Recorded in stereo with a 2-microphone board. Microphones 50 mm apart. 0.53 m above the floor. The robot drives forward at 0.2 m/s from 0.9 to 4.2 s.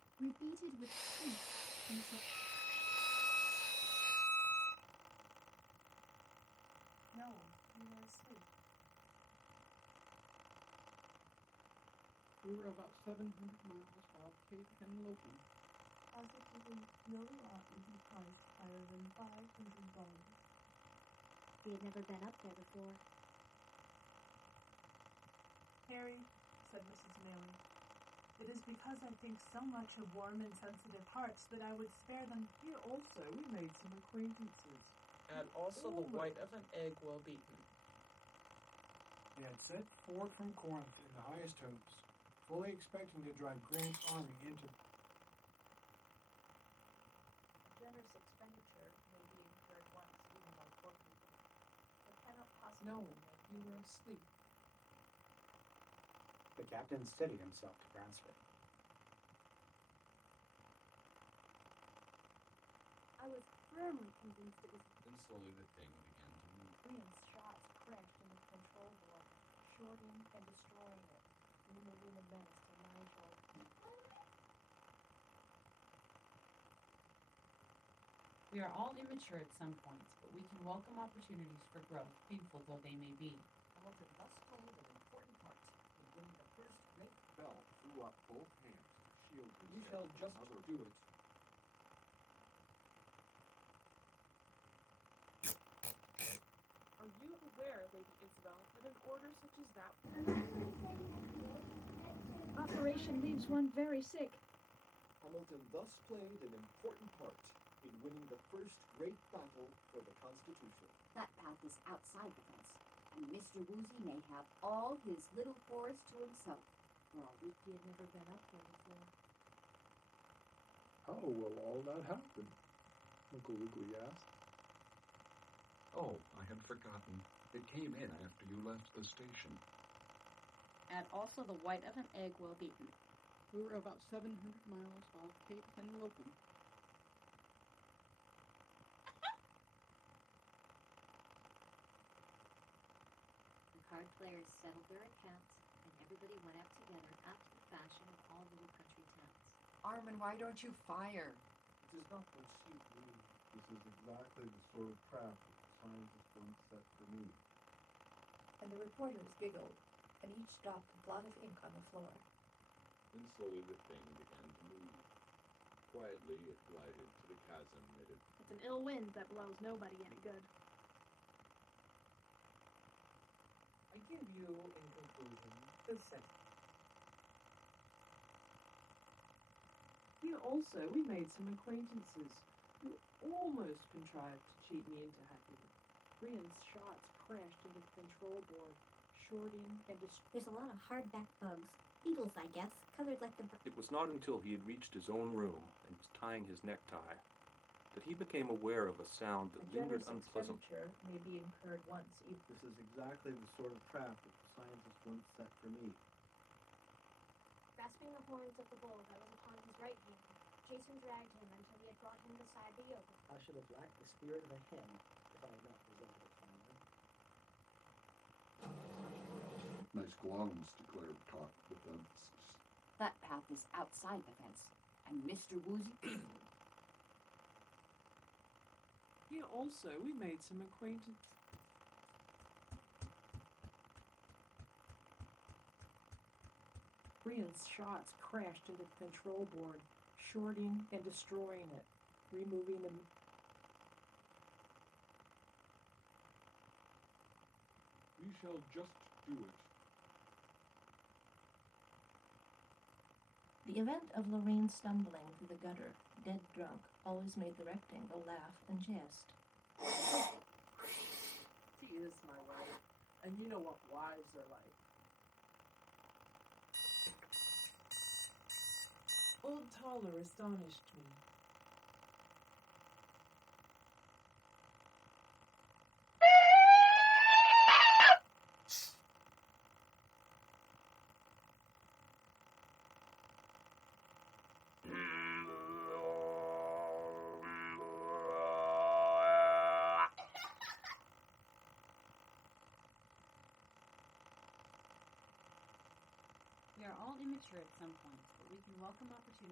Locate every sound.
0.2 s a woman speaking: 65° right (ahead or behind), 3.5 m
2.3 s a violin: 25° left (ahead or behind), 1.0 m; by 4.8 s 30° left (ahead or behind), 0.9 m
7.1 s a woman speaking: 65° right (ahead or behind), 3.5 m
12.4 s a man speaking: 30° right (ahead or behind), 1.1 m
16.1 s a woman speaking: 70° right (ahead or behind), 3 m
21.6 s a woman speaking: 25° left (ahead or behind), 0.7 m
25.9 s a woman speaking: 60° right (ahead or behind), 3.5 m
32.6 s a woman speaking: 45° right (ahead or behind), 1.5 m
35.3 s a woman speaking: 10° right (ahead or behind), 1.6 m
39.4 s a man speaking: 35° right (ahead or behind), 1.2 m
43.7 s a clink: 25° left (ahead or behind), 1.1 m
47.6 s a woman speaking: 75° right (ahead or behind), 3 m
52.8 s a woman speaking: centre (ahead or behind), 1.4 m
56.6 s a man speaking: 55° right (ahead or behind), 1.9 m
63.2 s a woman speaking: 45° right (ahead or behind), 0.9 m
65.0 s a man speaking: centre (ahead or behind), 2.0 m
66.8 s a woman speaking: 45° right (ahead or behind), 2.5 m
73.5 s a squeak: 85° right, 2 m
78.5 s a woman speaking: 15° right (ahead or behind), 1.8 m
83.7 s a man speaking: 60° right (ahead or behind), 3.5 m
87.4 s a man speaking: 45° right (ahead or behind), 1.6 m
89.7 s a man speaking: 55° right (ahead or behind), 1.9 m
95.4 s tape being pulled: 35° left (ahead or behind), 0.7 m
97.0 s a woman speaking: 35° right (ahead or behind), 1.0 m
100.0 s a child speaking: 60° left (ahead or behind), 0.6 m
102.6 s a woman speaking: 15° left (ahead or behind), 0.7 m
105.2 s a man speaking: 55° right (ahead or behind), 1.3 m
111.2 s a woman speaking: 45° right (ahead or behind), 1.9 m
117.6 s a woman speaking: 55° right (ahead or behind), 1.6 m
121.0 s a man speaking: 20° right (ahead or behind), 0.9 m
125.9 s a man speaking: 20° right (ahead or behind), 1.7 m
130.9 s a woman speaking: 20° right (ahead or behind), 0.9 m
133.5 s a man speaking: 10° left (ahead or behind), 0.7 m
139.1 s a giggle: 15° right (ahead or behind), 0.6 m
143.7 s a woman speaking: 45° right (ahead or behind), 1.9 m
149.8 s a woman speaking: 10° left (ahead or behind), 1.2 m
151.8 s a man speaking: 65° right (ahead or behind), 3 m
153.5 s a man speaking: 55° right (ahead or behind), 2.5 m
158.6 s a woman speaking: 50° right (ahead or behind), 2.5 m
163.1 s a man speaking: 20° left (ahead or behind), 1.6 m
168.4 s a woman speaking: 20° left (ahead or behind), 0.7 m
173.9 s a man speaking: 60° right (ahead or behind), 3 m
180.2 s a woman speaking: 55° right (ahead or behind), 2 m
186.2 s a woman speaking: 30° right (ahead or behind), 1.4 m
190.3 s a woman speaking: 5° left (ahead or behind), 1.2 m
193.7 s a man speaking: 35° right (ahead or behind), 0.8 m
199.6 s a woman speaking: 55° right (ahead or behind), 2.5 m
202.5 s a man speaking: 40° right (ahead or behind), 1.5 m
207.8 s a woman speaking: 60° right (ahead or behind), 2.5 m
213.3 s a man speaking: 30° right (ahead or behind), 1.3 m
218.6 s a sliding door: 15° right (ahead or behind), 1.8 m
219.9 s a man speaking: 35° right (ahead or behind), 1.3 m
223.0 s a woman speaking: 35° left (ahead or behind), 0.9 m
226.0 s throat clearing: 5° left (ahead or behind), 0.7 m
229.3 s a woman speaking: 10° right (ahead or behind), 0.9 m
231.2 s tape being pulled: 55° right (ahead or behind), 3 m
237.2 s a woman speaking: 45° right (ahead or behind), 1.2 m
248.2 s a man speaking: 25° right (ahead or behind), 0.9 m
253.7 s a woman speaking: 20° left (ahead or behind), 1.2 m
259.8 s breathing: 75° right (ahead or behind), 3 m
261.8 s a woman speaking: 65° right (ahead or behind), 3 m
266.7 s an alarm clock: 70° right (ahead or behind), 1.2 m
269.4 s a woman speaking: centre (ahead or behind), 1.4 m
276.2 s a scream: 15° left (ahead or behind), 1.1 m
278.7 s a hiss: 10° right (ahead or behind), 0.6 m
284.8 s singing: 30° right (ahead or behind), 0.6 m
290.2 s laughter: 25° right (ahead or behind), 1.1 m
296.8 s a woman speaking: 20° left (ahead or behind), 1.1 m